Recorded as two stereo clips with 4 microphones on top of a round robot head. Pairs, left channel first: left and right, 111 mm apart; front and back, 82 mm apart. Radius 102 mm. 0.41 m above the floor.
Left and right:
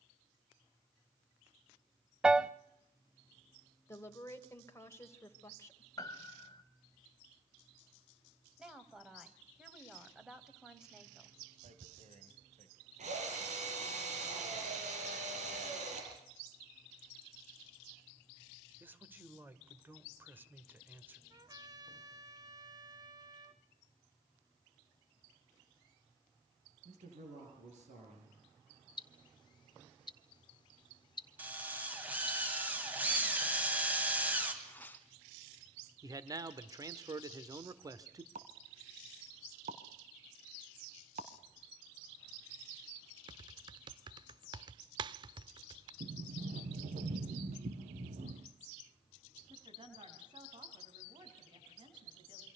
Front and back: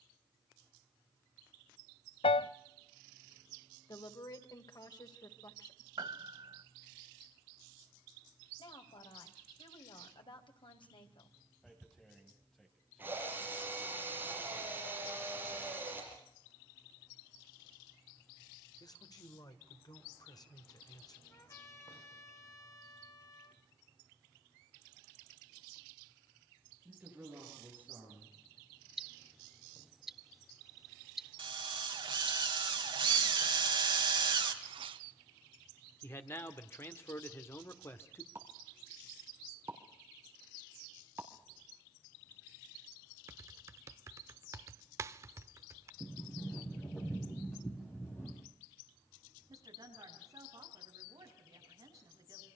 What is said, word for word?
Deliberate and cautious reflection. Now, thought I, here we are, about to climb Snake Hill. Paper tearing, take. Guess what you like, but don't press me to answer me. Mister Verloc was sorry. He had now been transferred at his own request to... Mister Dunbar himself offered a reward for the apprehension of the guilty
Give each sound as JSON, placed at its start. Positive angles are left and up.
{"t": 2.2, "sound": "a piano", "azimuth_deg": -5, "distance_m": 0.6}
{"t": 3.9, "sound": "a woman speaking", "azimuth_deg": 25, "distance_m": 2.0}
{"t": 6.0, "sound": "a piano", "azimuth_deg": 150, "distance_m": 1.5}
{"t": 8.6, "sound": "a woman speaking", "azimuth_deg": -5, "distance_m": 3.0}
{"t": 11.6, "sound": "tearing paper", "azimuth_deg": -85, "distance_m": 2.0}
{"t": 13.0, "sound": "a drill", "azimuth_deg": -110, "distance_m": 7.0}
{"t": 18.8, "sound": "a man speaking", "azimuth_deg": -20, "distance_m": 2.0}
{"t": 21.3, "sound": "a trumpet", "azimuth_deg": -45, "distance_m": 2.0}
{"t": 26.9, "sound": "a man speaking", "azimuth_deg": -105, "distance_m": 8.5}
{"t": 29.0, "sound": "ticking", "azimuth_deg": 95, "distance_m": 1.7}
{"t": 31.4, "sound": "a drill", "azimuth_deg": -165, "distance_m": 3.0}
{"t": 34.6, "sound": "tearing paper", "azimuth_deg": 165, "distance_m": 0.9}
{"t": 36.0, "sound": "a man speaking", "azimuth_deg": -50, "distance_m": 1.6}
{"t": 38.4, "sound": "a pop", "azimuth_deg": -110, "distance_m": 1.7}
{"t": 43.3, "sound": "typing on a keyboard", "azimuth_deg": -130, "distance_m": 0.6}
{"t": 46.0, "sound": "a sliding door", "azimuth_deg": -75, "distance_m": 3.0}
{"t": 49.5, "sound": "a woman speaking", "azimuth_deg": -140, "distance_m": 5.0}